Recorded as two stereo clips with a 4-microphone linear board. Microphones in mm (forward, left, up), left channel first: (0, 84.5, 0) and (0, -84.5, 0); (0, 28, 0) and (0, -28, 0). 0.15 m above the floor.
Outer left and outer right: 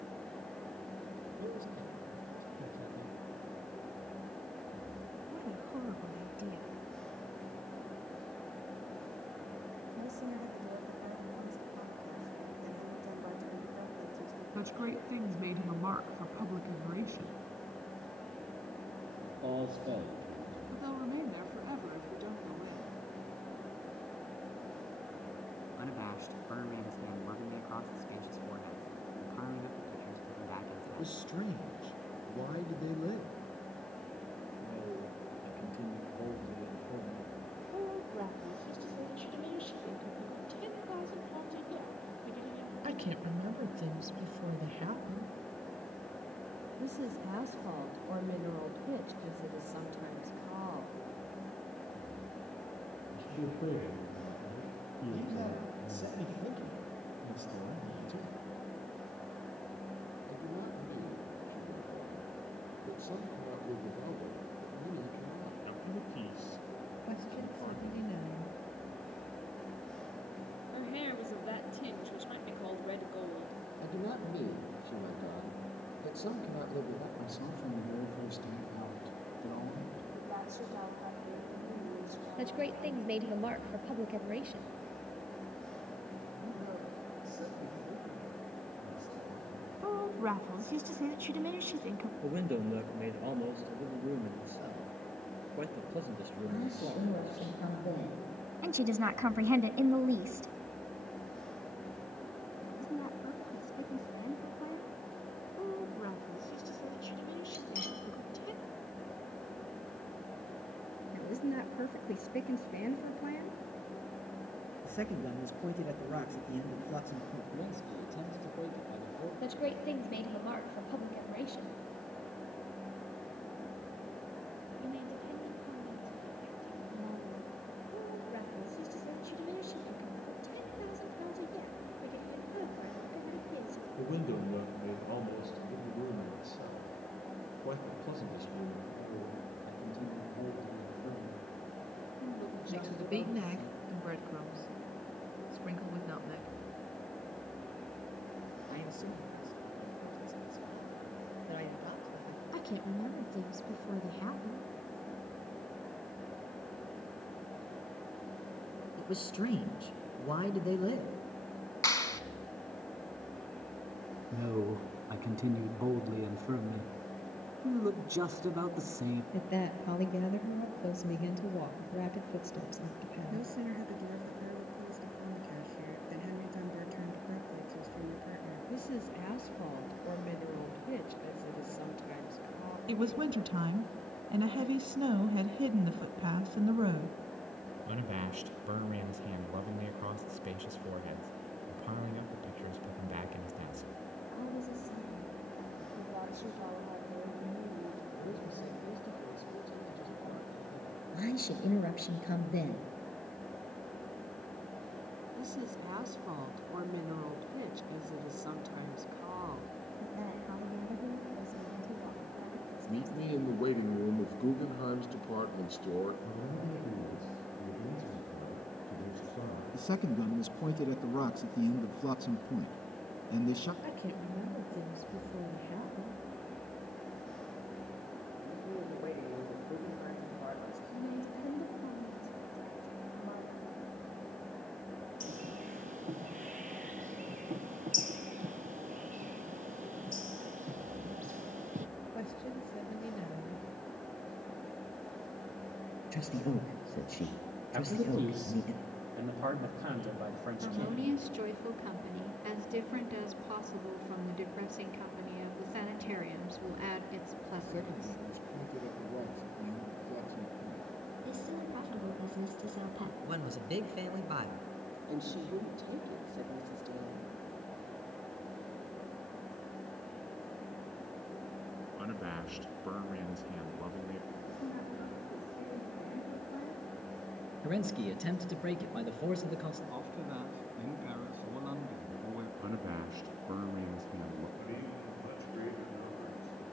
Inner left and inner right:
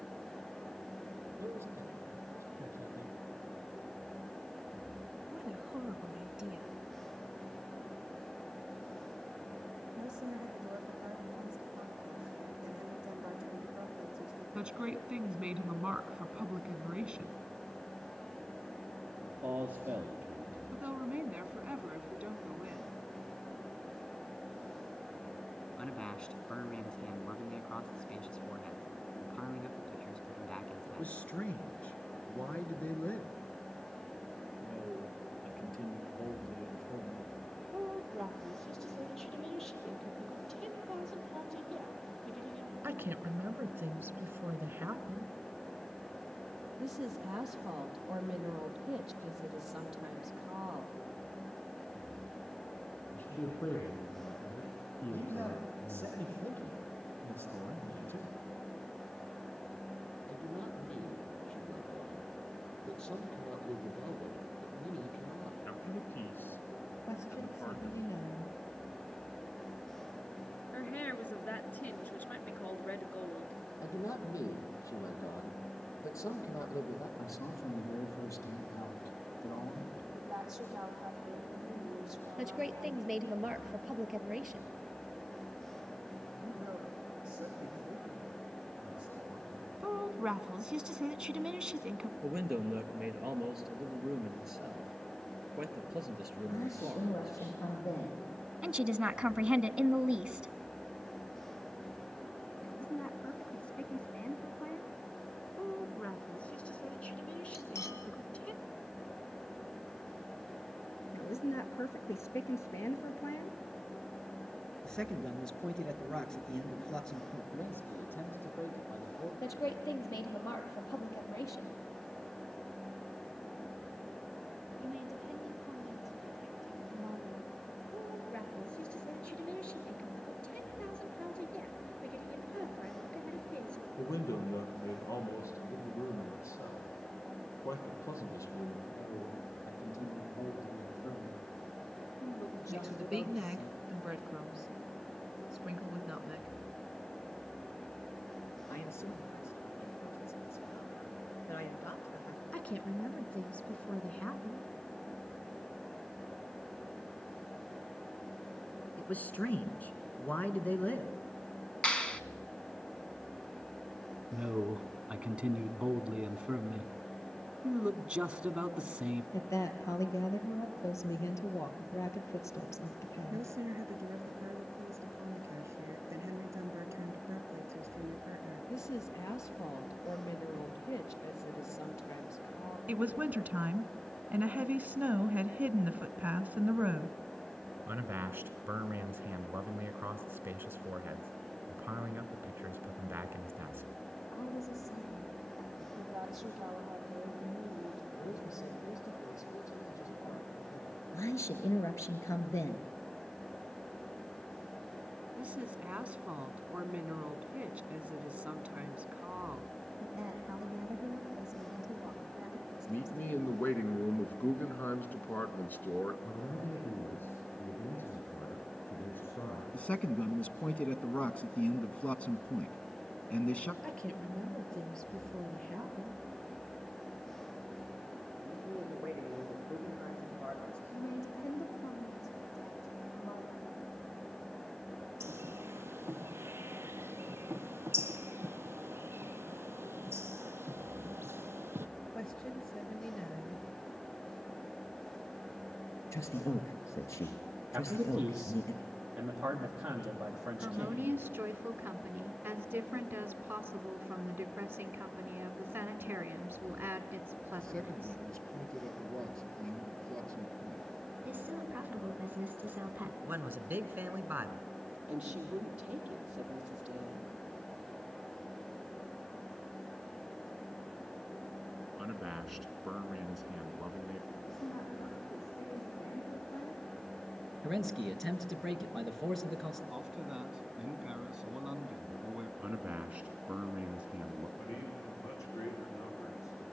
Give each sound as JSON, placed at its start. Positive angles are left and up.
{"t": 1.4, "sound": "a man speaking", "side_deg": -50, "distance_m": 6.0}
{"t": 5.3, "sound": "a woman speaking", "side_deg": -10, "distance_m": 1.5}
{"t": 10.0, "sound": "a woman speaking", "side_deg": -20, "distance_m": 7.0}
{"t": 14.6, "sound": "a woman speaking", "side_deg": -15, "distance_m": 1.7}
{"t": 19.2, "sound": "a man speaking", "side_deg": -25, "distance_m": 3.5}
{"t": 20.7, "sound": "a woman speaking", "side_deg": -25, "distance_m": 1.1}
{"t": 25.8, "sound": "a man speaking", "side_deg": 15, "distance_m": 1.2}
{"t": 30.9, "sound": "a man speaking", "side_deg": 25, "distance_m": 2.0}
{"t": 34.6, "sound": "a man speaking", "side_deg": 10, "distance_m": 2.5}
{"t": 37.7, "sound": "a woman speaking", "side_deg": 5, "distance_m": 5.0}
{"t": 42.8, "sound": "a woman speaking", "side_deg": -40, "distance_m": 2.0}
{"t": 46.8, "sound": "a woman speaking", "side_deg": -10, "distance_m": 5.0}
{"t": 53.1, "sound": "a man speaking", "side_deg": 40, "distance_m": 6.0}
{"t": 55.1, "sound": "a man speaking", "side_deg": 35, "distance_m": 7.0}
{"t": 60.3, "sound": "a man speaking", "side_deg": 15, "distance_m": 5.0}
{"t": 65.7, "sound": "a man speaking", "side_deg": 40, "distance_m": 2.0}
{"t": 67.1, "sound": "a woman speaking", "side_deg": 60, "distance_m": 2.5}
{"t": 70.7, "sound": "a woman speaking", "side_deg": 35, "distance_m": 1.6}
{"t": 73.8, "sound": "a man speaking", "side_deg": 75, "distance_m": 5.5}
{"t": 77.2, "sound": "a man speaking", "side_deg": 70, "distance_m": 5.0}
{"t": 80.1, "sound": "a woman speaking", "side_deg": -15, "distance_m": 8.0}
{"t": 82.4, "sound": "a woman speaking", "side_deg": -5, "distance_m": 2.5}
{"t": 86.3, "sound": "a man speaking", "side_deg": -15, "distance_m": 6.5}
{"t": 89.8, "sound": "a woman speaking", "side_deg": -15, "distance_m": 1.1}
{"t": 92.2, "sound": "a man speaking", "side_deg": -10, "distance_m": 2.5}
{"t": 96.5, "sound": "a woman speaking", "side_deg": 75, "distance_m": 8.0}
{"t": 98.6, "sound": "a woman speaking", "side_deg": -15, "distance_m": 1.1}
{"t": 102.6, "sound": "a woman speaking", "side_deg": 25, "distance_m": 1.6}
{"t": 105.5, "sound": "a woman speaking", "side_deg": 25, "distance_m": 1.6}
{"t": 107.5, "sound": "cutlery clinking", "side_deg": 60, "distance_m": 2.0}
{"t": 111.1, "sound": "a woman speaking", "side_deg": 60, "distance_m": 2.5}
{"t": 114.8, "sound": "a man speaking", "side_deg": 15, "distance_m": 2.5}
{"t": 117.5, "sound": "a man speaking", "side_deg": 40, "distance_m": 6.5}
{"t": 119.4, "sound": "a woman speaking", "side_deg": 65, "distance_m": 4.5}
{"t": 124.8, "sound": "a woman speaking", "side_deg": -5, "distance_m": 4.0}
{"t": 127.9, "sound": "a woman speaking", "side_deg": 20, "distance_m": 3.0}
{"t": 134.0, "sound": "a man speaking", "side_deg": 65, "distance_m": 5.0}
{"t": 138.9, "sound": "a man speaking", "side_deg": 65, "distance_m": 5.5}
{"t": 142.7, "sound": "a woman speaking", "side_deg": -10, "distance_m": 1.5}
{"t": 148.7, "sound": "a man speaking", "side_deg": 50, "distance_m": 2.5}
{"t": 152.5, "sound": "a woman speaking", "side_deg": 25, "distance_m": 2.0}
{"t": 159.0, "sound": "a man speaking", "side_deg": 30, "distance_m": 2.0}
{"t": 161.8, "sound": "a clap", "side_deg": 20, "distance_m": 1.3}
{"t": 164.3, "sound": "a man speaking", "side_deg": -20, "distance_m": 1.1}
{"t": 169.3, "sound": "a woman speaking", "side_deg": 65, "distance_m": 3.5}
{"t": 173.3, "sound": "a woman speaking", "side_deg": -55, "distance_m": 2.5}
{"t": 178.7, "sound": "a woman speaking", "side_deg": 65, "distance_m": 3.0}
{"t": 182.9, "sound": "a woman speaking", "side_deg": -30, "distance_m": 1.3}
{"t": 187.9, "sound": "a man speaking", "side_deg": -40, "distance_m": 1.7}
{"t": 194.3, "sound": "a woman speaking", "side_deg": 70, "distance_m": 7.0}
{"t": 196.0, "sound": "a woman speaking", "side_deg": -10, "distance_m": 6.5}
{"t": 198.1, "sound": "a man speaking", "side_deg": 75, "distance_m": 7.0}
{"t": 201.1, "sound": "a woman speaking", "side_deg": 60, "distance_m": 2.0}
{"t": 205.4, "sound": "a woman speaking", "side_deg": -25, "distance_m": 1.1}
{"t": 210.0, "sound": "a woman speaking", "side_deg": -15, "distance_m": 6.5}
{"t": 212.9, "sound": "a man speaking", "side_deg": 35, "distance_m": 2.0}
{"t": 216.2, "sound": "a man speaking", "side_deg": 45, "distance_m": 7.0}
{"t": 219.7, "sound": "a man speaking", "side_deg": 25, "distance_m": 1.1}
{"t": 223.8, "sound": "a woman speaking", "side_deg": 15, "distance_m": 4.0}
{"t": 228.4, "sound": "a man speaking", "side_deg": 20, "distance_m": 10.0}
{"t": 230.9, "sound": "a woman speaking", "side_deg": 70, "distance_m": 8.5}
{"t": 235.2, "sound": "a bird", "side_deg": -50, "distance_m": 0.9}
{"t": 242.2, "sound": "a woman speaking", "side_deg": 30, "distance_m": 2.5}
{"t": 246.1, "sound": "a man speaking", "side_deg": 60, "distance_m": 2.5}
{"t": 247.7, "sound": "a man speaking", "side_deg": -20, "distance_m": 5.0}
{"t": 250.6, "sound": "a woman speaking", "side_deg": -35, "distance_m": 1.3}
{"t": 257.6, "sound": "a man speaking", "side_deg": 15, "distance_m": 3.5}
{"t": 261.2, "sound": "a woman speaking", "side_deg": -30, "distance_m": 1.8}
{"t": 263.2, "sound": "a man speaking", "side_deg": -35, "distance_m": 1.9}
{"t": 265.1, "sound": "a woman speaking", "side_deg": -20, "distance_m": 5.0}
{"t": 272.0, "sound": "a man speaking", "side_deg": 0, "distance_m": 1.6}
{"t": 274.3, "sound": "a woman speaking", "side_deg": 70, "distance_m": 8.5}
{"t": 277.6, "sound": "a man speaking", "side_deg": 5, "distance_m": 2.5}
{"t": 279.9, "sound": "a man speaking", "side_deg": -10, "distance_m": 1.2}
{"t": 282.6, "sound": "a man speaking", "side_deg": -25, "distance_m": 1.2}
{"t": 284.6, "sound": "a man speaking", "side_deg": 70, "distance_m": 8.0}